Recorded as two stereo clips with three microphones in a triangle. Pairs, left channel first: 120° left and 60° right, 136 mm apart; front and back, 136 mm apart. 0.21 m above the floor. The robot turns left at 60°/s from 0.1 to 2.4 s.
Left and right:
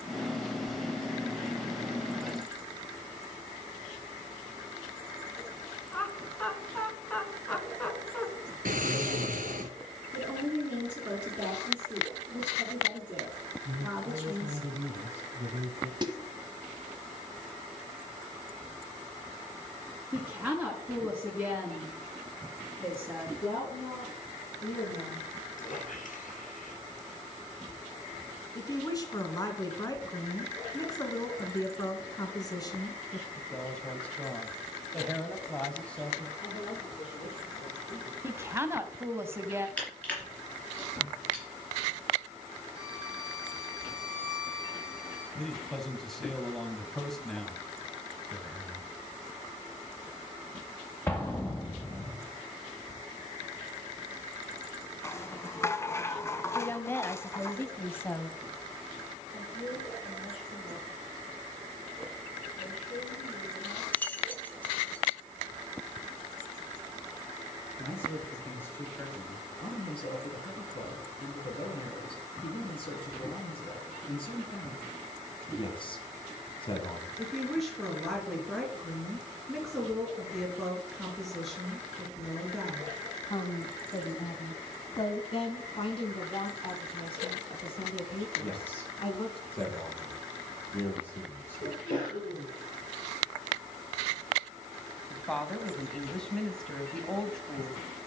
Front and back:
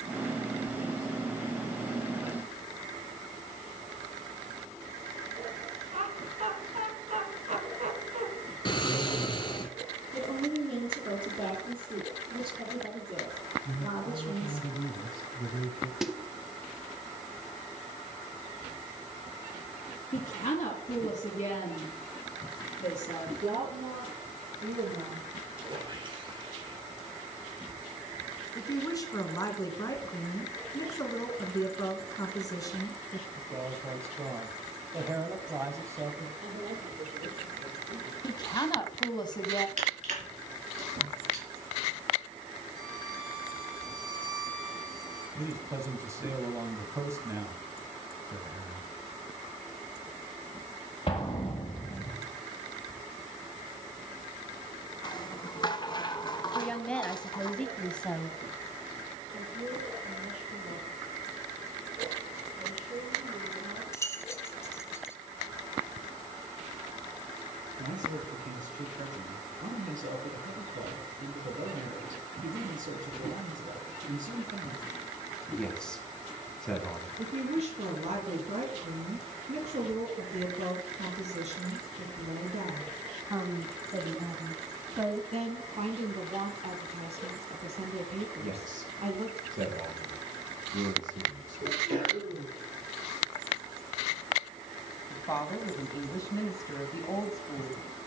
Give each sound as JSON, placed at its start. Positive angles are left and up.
{"t": 5.9, "sound": "laughter", "azimuth_deg": -160, "distance_m": 2.5}
{"t": 8.7, "sound": "snoring", "azimuth_deg": -55, "distance_m": 1.1}
{"t": 10.1, "sound": "a woman speaking", "azimuth_deg": -135, "distance_m": 3.5}
{"t": 13.7, "sound": "a man speaking", "azimuth_deg": -55, "distance_m": 1.9}
{"t": 16.0, "sound": "a snare drum", "azimuth_deg": -95, "distance_m": 1.2}
{"t": 20.1, "sound": "a woman speaking", "azimuth_deg": 30, "distance_m": 2.5}
{"t": 23.4, "sound": "a woman speaking", "azimuth_deg": 170, "distance_m": 6.5}
{"t": 25.6, "sound": "a squeak", "azimuth_deg": 130, "distance_m": 3.0}
{"t": 28.6, "sound": "a woman speaking", "azimuth_deg": 60, "distance_m": 2.0}
{"t": 33.4, "sound": "a man speaking", "azimuth_deg": -175, "distance_m": 1.0}
{"t": 36.4, "sound": "a man speaking", "azimuth_deg": 170, "distance_m": 5.5}
{"t": 38.2, "sound": "a woman speaking", "azimuth_deg": -5, "distance_m": 1.1}
{"t": 39.8, "sound": "crushing", "azimuth_deg": -160, "distance_m": 5.0}
{"t": 42.8, "sound": "a violin", "azimuth_deg": -170, "distance_m": 5.5}
{"t": 45.4, "sound": "a man speaking", "azimuth_deg": -155, "distance_m": 1.0}
{"t": 51.1, "sound": "an explosion", "azimuth_deg": 45, "distance_m": 2.5}
{"t": 55.0, "sound": "a rattle", "azimuth_deg": 50, "distance_m": 0.7}
{"t": 56.5, "sound": "a woman speaking", "azimuth_deg": 75, "distance_m": 1.0}
{"t": 59.3, "sound": "a woman speaking", "azimuth_deg": 160, "distance_m": 5.0}
{"t": 63.9, "sound": "keys jangling", "azimuth_deg": 55, "distance_m": 1.0}
{"t": 67.8, "sound": "a man speaking", "azimuth_deg": -165, "distance_m": 3.5}
{"t": 69.6, "sound": "a man speaking", "azimuth_deg": 170, "distance_m": 4.0}
{"t": 75.5, "sound": "a man speaking", "azimuth_deg": 85, "distance_m": 2.0}
{"t": 77.2, "sound": "a woman speaking", "azimuth_deg": -150, "distance_m": 3.5}
{"t": 83.2, "sound": "a woman speaking", "azimuth_deg": 135, "distance_m": 1.3}
{"t": 85.3, "sound": "a woman speaking", "azimuth_deg": 155, "distance_m": 1.7}
{"t": 88.4, "sound": "a man speaking", "azimuth_deg": -165, "distance_m": 4.0}
{"t": 91.6, "sound": "a sneeze", "azimuth_deg": 175, "distance_m": 4.5}
{"t": 95.1, "sound": "a woman speaking", "azimuth_deg": 40, "distance_m": 1.3}